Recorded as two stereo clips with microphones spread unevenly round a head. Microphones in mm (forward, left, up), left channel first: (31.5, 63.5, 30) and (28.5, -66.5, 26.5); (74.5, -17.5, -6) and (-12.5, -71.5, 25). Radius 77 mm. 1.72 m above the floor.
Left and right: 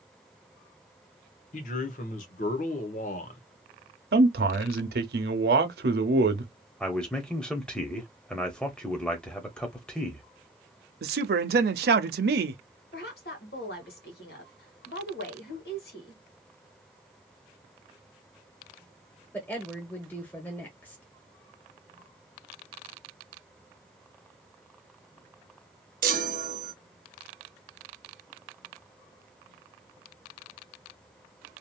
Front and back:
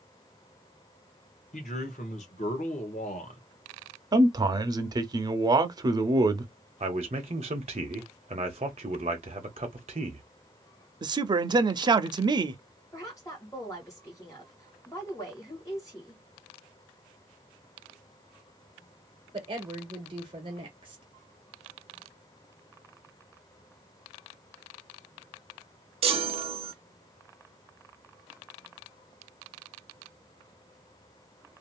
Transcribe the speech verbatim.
He drew from his girdle a wand. Sometimes, in taking a walk through the wood, I was making some tea, and I thought you would like to have a cup of tea. The superintendent shouted to me. Perhaps that bull I was speaking of. By the way, who is he? But Edward would do for the next.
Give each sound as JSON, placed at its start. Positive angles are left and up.
{"t": 1.5, "sound": "a man speaking", "azimuth_deg": 75, "distance_m": 0.8}
{"t": 4.1, "sound": "a man speaking", "azimuth_deg": -105, "distance_m": 0.8}
{"t": 6.8, "sound": "a man speaking", "azimuth_deg": 175, "distance_m": 0.8}
{"t": 11.0, "sound": "a woman speaking", "azimuth_deg": -105, "distance_m": 0.6}
{"t": 12.9, "sound": "a woman speaking", "azimuth_deg": 110, "distance_m": 1.5}
{"t": 19.3, "sound": "a woman speaking", "azimuth_deg": 165, "distance_m": 1.0}
{"t": 26.0, "sound": "a chime", "azimuth_deg": -130, "distance_m": 0.7}